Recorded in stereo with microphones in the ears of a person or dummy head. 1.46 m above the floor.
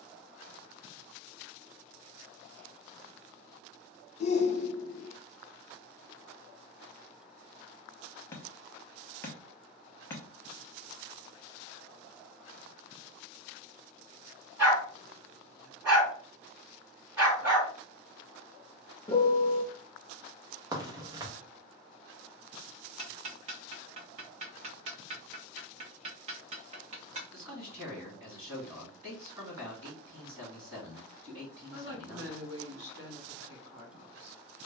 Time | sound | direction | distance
4.2 | a shout | 40° left (ahead or behind) | 0.5 m
8.3 | hammering | 20° left (ahead or behind) | 0.6 m
14.6 | a dog barking | 15° right (ahead or behind) | 2.5 m
19.1 | a piano | 25° left (ahead or behind) | 0.7 m
20.7 | a crack | 20° right (ahead or behind) | 0.8 m
23.0 | ticking | 35° right (ahead or behind) | 0.8 m
27.3 | a man speaking | 15° right (ahead or behind) | 2.5 m
31.7 | a woman speaking | 50° right (ahead or behind) | 2.5 m